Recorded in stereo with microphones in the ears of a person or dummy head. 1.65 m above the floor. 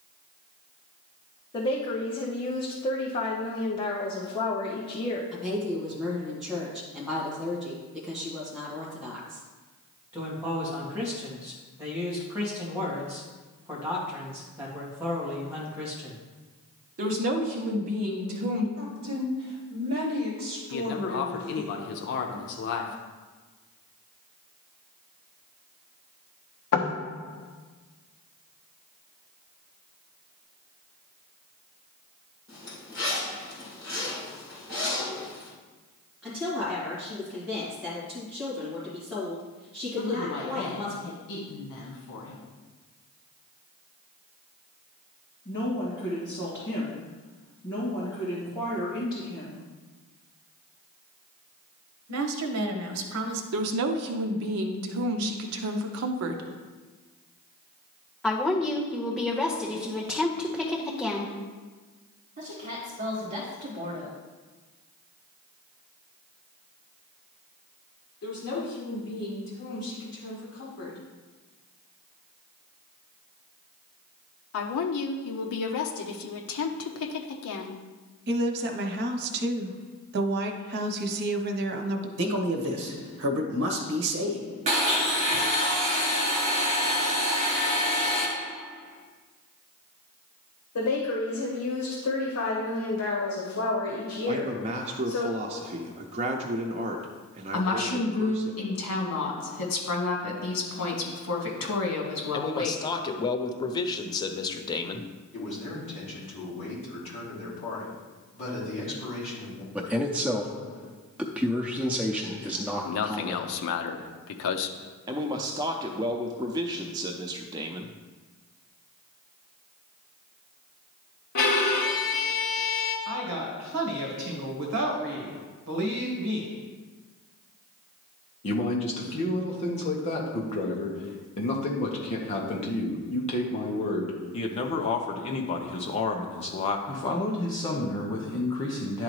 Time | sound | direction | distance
1.5 | a woman speaking | 20° left (ahead or behind) | 0.7 m
5.3 | a woman speaking | 5° right (ahead or behind) | 1.4 m
10.1 | a man speaking | 15° right (ahead or behind) | 2 m
17.0 | a woman speaking | 40° right (ahead or behind) | 1.1 m
18.8 | a woman speaking | 30° right (ahead or behind) | 2.0 m
20.7 | a man speaking | 55° left (ahead or behind) | 0.8 m
26.7 | knocking | 45° left (ahead or behind) | 1.0 m
32.5 | a zipper | 10° left (ahead or behind) | 3 m
36.2 | a woman speaking | 10° right (ahead or behind) | 2 m
40.0 | a woman speaking | 70° left (ahead or behind) | 1.6 m
45.5 | a woman speaking | 15° left (ahead or behind) | 1.9 m
52.1 | a woman speaking | 80° right | 1.2 m
53.5 | a woman speaking | 65° right (ahead or behind) | 0.7 m
58.2 | a woman speaking | centre (ahead or behind) | 0.5 m
62.4 | a woman speaking | 40° right (ahead or behind) | 1.8 m
68.2 | a woman speaking | 50° left (ahead or behind) | 1.9 m
74.5 | a woman speaking | 60° left (ahead or behind) | 0.9 m
78.3 | a woman speaking | 55° right (ahead or behind) | 0.9 m
82.2 | a man speaking | 65° right (ahead or behind) | 1.4 m
84.7 | a blender | 35° right (ahead or behind) | 1.4 m
90.8 | a woman speaking | 65° left (ahead or behind) | 1.4 m
94.3 | a man speaking | 30° right (ahead or behind) | 0.6 m
97.5 | a woman speaking | 70° left (ahead or behind) | 2 m
102.3 | a man speaking | 30° left (ahead or behind) | 0.7 m
105.3 | a man speaking | 30° left (ahead or behind) | 3 m
109.7 | a man speaking | 5° right (ahead or behind) | 0.6 m
112.8 | a man speaking | 65° left (ahead or behind) | 0.7 m
115.1 | a man speaking | 20° right (ahead or behind) | 0.6 m
121.3 | a violin | 35° left (ahead or behind) | 1.0 m
123.0 | a woman speaking | 55° right (ahead or behind) | 1.7 m
128.4 | a man speaking | 30° left (ahead or behind) | 1.3 m
134.3 | a man speaking | 25° left (ahead or behind) | 0.8 m
136.9 | a man speaking | 15° left (ahead or behind) | 0.8 m